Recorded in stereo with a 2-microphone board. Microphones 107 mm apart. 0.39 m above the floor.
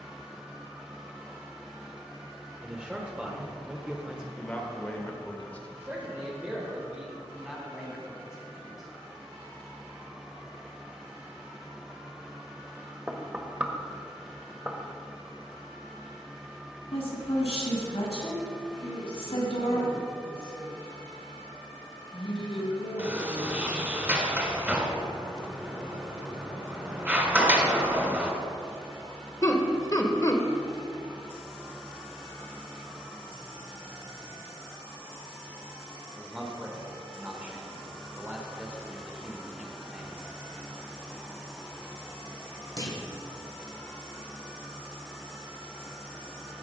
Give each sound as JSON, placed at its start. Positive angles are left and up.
{"t": 2.6, "sound": "a man speaking", "side_deg": -10, "distance_m": 0.9}
{"t": 4.4, "sound": "a man speaking", "side_deg": 15, "distance_m": 1.2}
{"t": 5.8, "sound": "a man speaking", "side_deg": -15, "distance_m": 1.5}
{"t": 7.4, "sound": "a man speaking", "side_deg": -5, "distance_m": 2.5}
{"t": 13.1, "sound": "knocking", "side_deg": -15, "distance_m": 0.8}
{"t": 16.9, "sound": "a woman speaking", "side_deg": 70, "distance_m": 2.5}
{"t": 18.8, "sound": "a woman speaking", "side_deg": 60, "distance_m": 2.0}
{"t": 23.0, "sound": "a sliding door", "side_deg": -15, "distance_m": 1.4}
{"t": 29.4, "sound": "laughter", "side_deg": 35, "distance_m": 1.0}
{"t": 36.2, "sound": "a man speaking", "side_deg": -15, "distance_m": 1.3}
{"t": 42.8, "sound": "a clunk", "side_deg": 40, "distance_m": 1.5}